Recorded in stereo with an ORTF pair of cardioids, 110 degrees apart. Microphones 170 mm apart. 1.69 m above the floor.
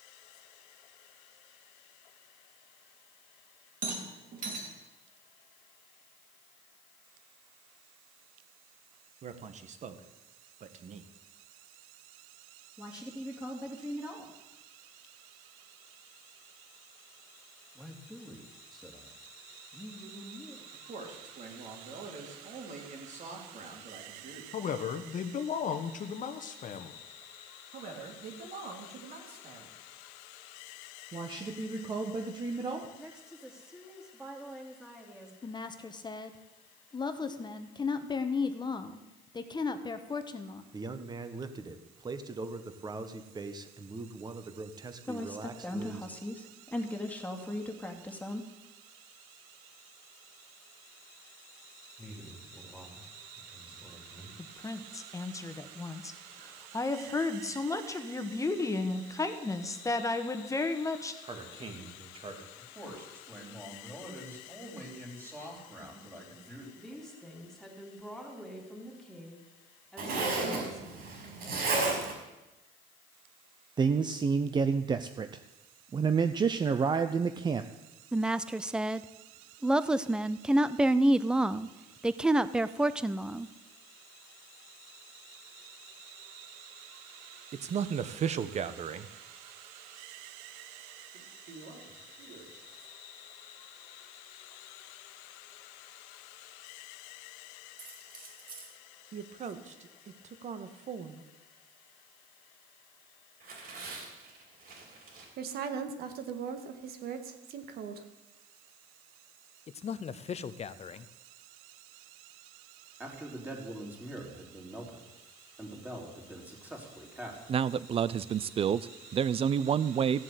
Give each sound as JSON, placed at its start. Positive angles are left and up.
{"t": 3.8, "sound": "a rattle", "azimuth_deg": -55, "distance_m": 4.0}
{"t": 9.2, "sound": "a man speaking", "azimuth_deg": -45, "distance_m": 1.5}
{"t": 12.8, "sound": "a woman speaking", "azimuth_deg": -5, "distance_m": 3.0}
{"t": 17.8, "sound": "a man speaking", "azimuth_deg": 0, "distance_m": 2.5}
{"t": 20.7, "sound": "a man speaking", "azimuth_deg": -45, "distance_m": 3.5}
{"t": 24.5, "sound": "a man speaking", "azimuth_deg": 50, "distance_m": 1.1}
{"t": 27.7, "sound": "a man speaking", "azimuth_deg": -60, "distance_m": 3.0}
{"t": 31.1, "sound": "a woman speaking", "azimuth_deg": -25, "distance_m": 1.6}
{"t": 33.0, "sound": "a woman speaking", "azimuth_deg": -5, "distance_m": 3.5}
{"t": 35.4, "sound": "a woman speaking", "azimuth_deg": 25, "distance_m": 1.2}
{"t": 40.7, "sound": "a man speaking", "azimuth_deg": -25, "distance_m": 1.5}
{"t": 45.1, "sound": "a woman speaking", "azimuth_deg": 10, "distance_m": 2.5}
{"t": 52.0, "sound": "a man speaking", "azimuth_deg": 5, "distance_m": 3.5}
{"t": 54.4, "sound": "a woman speaking", "azimuth_deg": 20, "distance_m": 1.5}
{"t": 61.2, "sound": "a man speaking", "azimuth_deg": -35, "distance_m": 2.5}
{"t": 62.6, "sound": "a man speaking", "azimuth_deg": -15, "distance_m": 4.0}
{"t": 66.8, "sound": "a woman speaking", "azimuth_deg": 0, "distance_m": 4.0}
{"t": 70.0, "sound": "a zipper", "azimuth_deg": -65, "distance_m": 5.5}
{"t": 73.8, "sound": "a man speaking", "azimuth_deg": -25, "distance_m": 0.7}
{"t": 78.1, "sound": "a woman speaking", "azimuth_deg": -5, "distance_m": 0.6}
{"t": 87.5, "sound": "a man speaking", "azimuth_deg": -45, "distance_m": 1.0}
{"t": 91.1, "sound": "a man speaking", "azimuth_deg": -70, "distance_m": 5.0}
{"t": 97.8, "sound": "keys jangling", "azimuth_deg": -60, "distance_m": 5.0}
{"t": 99.1, "sound": "a woman speaking", "azimuth_deg": -45, "distance_m": 1.5}
{"t": 103.4, "sound": "tearing paper", "azimuth_deg": -65, "distance_m": 4.5}
{"t": 105.4, "sound": "a woman speaking", "azimuth_deg": -70, "distance_m": 1.9}
{"t": 109.7, "sound": "a man speaking", "azimuth_deg": 40, "distance_m": 0.8}
{"t": 113.0, "sound": "a man speaking", "azimuth_deg": -10, "distance_m": 4.0}
{"t": 117.5, "sound": "a man speaking", "azimuth_deg": -35, "distance_m": 0.5}